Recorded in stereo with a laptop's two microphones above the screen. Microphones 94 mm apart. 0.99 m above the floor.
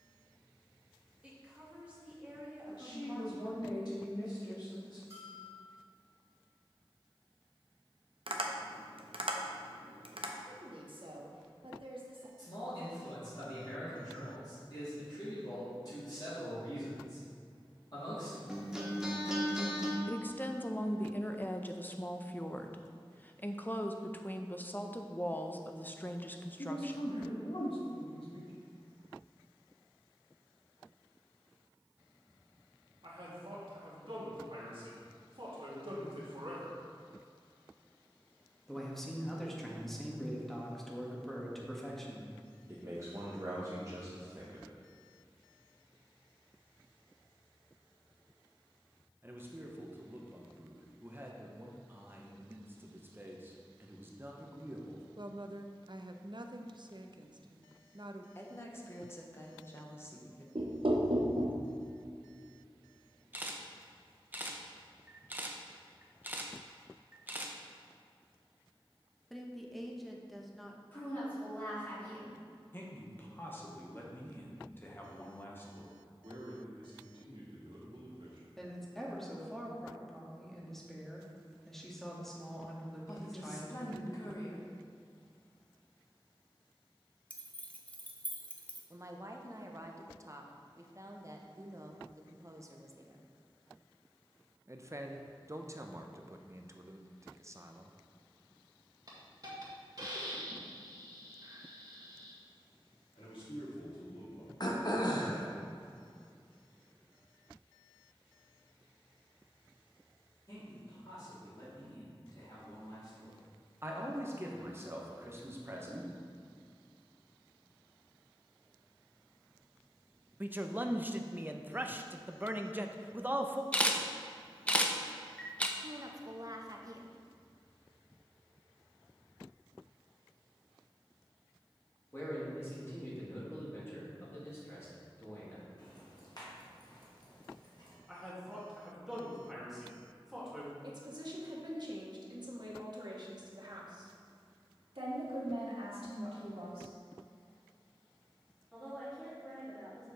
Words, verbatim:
It covers the area of she was one day to be mistress of the small influence of the American journals is attributable to several reasons. Amongst it extends along the inner edge of a small fjord, enclosed between basaltic walls of the strangest construction. I had thought to have done with piracy, thought I had done with it forever. Though I have seen others train the same breed of dogs to work a bird to perfection. It makes one drowsy just to think of it. And it was fearful to look on him, who had but one eye in the midst of his face, and it was not agreeable. Well, Mother, I have nothing to say against him. Not a... Edna experienced a kind of jealousy. But if the agent does not... Grown-ups will laugh at you. Can't you possibly let me in to have one last look? Wherein this continued to do a blue picture. And it's ever so far, cried Polly in despair, as she saw the small underlip of the child. Splendid courier. When my wife and I arrived at the top, we found that Uno, the composer, was there. And Fanny, don't tell Mark to put me into a lunatic asylum. It was fearful to look on. Can't you possibly let me in to have one last look? I always give myself a Christmas present. Preacher lunged at me and thrust at the burning jet with all focus. Grown-ups will laugh at you. Wherein is continued the notable adventure of the distressed Duena. I had thought to have done with piracy. Thought I would... Its position had been changed in some late alterations to the house. Then the good man asked him what he was. Although I can't brag about it,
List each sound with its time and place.
1.2 s a woman speaking: 15° right (ahead or behind), 1.4 m
2.7 s a woman speaking: 50° left (ahead or behind), 2 m
5.1 s a bell: 30° right (ahead or behind), 2 m
8.3 s tapping: 70° right (ahead or behind), 0.7 m
10.4 s a woman speaking: 65° right (ahead or behind), 1.2 m
12.4 s a man speaking: 50° left (ahead or behind), 2.5 m
18.5 s a guitar: 5° right (ahead or behind), 0.8 m
20.1 s a woman speaking: 20° left (ahead or behind), 0.5 m
26.6 s a man speaking: 75° left (ahead or behind), 1.3 m
33.0 s a man speaking: 65° right (ahead or behind), 1.9 m
38.7 s a man speaking: 5° left (ahead or behind), 1.5 m
42.7 s a man speaking: 30° right (ahead or behind), 0.7 m
49.2 s a man speaking: 20° right (ahead or behind), 0.8 m
55.2 s a woman speaking: 55° right (ahead or behind), 0.5 m
58.4 s a woman speaking: 25° left (ahead or behind), 0.8 m
60.5 s knocking: 65° right (ahead or behind), 0.6 m
63.3 s a camera shutter: 20° right (ahead or behind), 0.6 m
69.3 s a woman speaking: centre (ahead or behind), 1.0 m
70.9 s a woman speaking: 20° left (ahead or behind), 2 m
72.7 s a man speaking: 25° left (ahead or behind), 0.9 m
76.2 s a man speaking: 65° right (ahead or behind), 2 m
78.6 s a woman speaking: 5° left (ahead or behind), 1.5 m
83.1 s a woman speaking: 35° left (ahead or behind), 1.1 m
87.3 s keys jangling: 15° left (ahead or behind), 0.8 m
88.9 s a woman speaking: 35° right (ahead or behind), 0.6 m
94.7 s a man speaking: 30° right (ahead or behind), 0.5 m
99.1 s a hiss: 45° right (ahead or behind), 1.6 m
103.2 s a man speaking: 70° left (ahead or behind), 2 m
104.6 s throat clearing: 50° left (ahead or behind), 0.6 m
110.5 s a man speaking: 45° left (ahead or behind), 2.5 m
113.8 s a man speaking: 25° right (ahead or behind), 0.8 m
120.4 s a man speaking: 20° right (ahead or behind), 0.5 m
123.7 s a camera shutter: 15° left (ahead or behind), 0.6 m
125.8 s a woman speaking: 40° right (ahead or behind), 0.9 m
132.1 s a man speaking: 30° left (ahead or behind), 1.6 m
135.8 s ticking: 50° left (ahead or behind), 1.2 m
138.1 s a man speaking: 5° right (ahead or behind), 1.9 m
140.8 s a woman speaking: 50° right (ahead or behind), 1.4 m
144.9 s a woman speaking: 80° right, 1.9 m
148.7 s a woman speaking: centre (ahead or behind), 2.0 m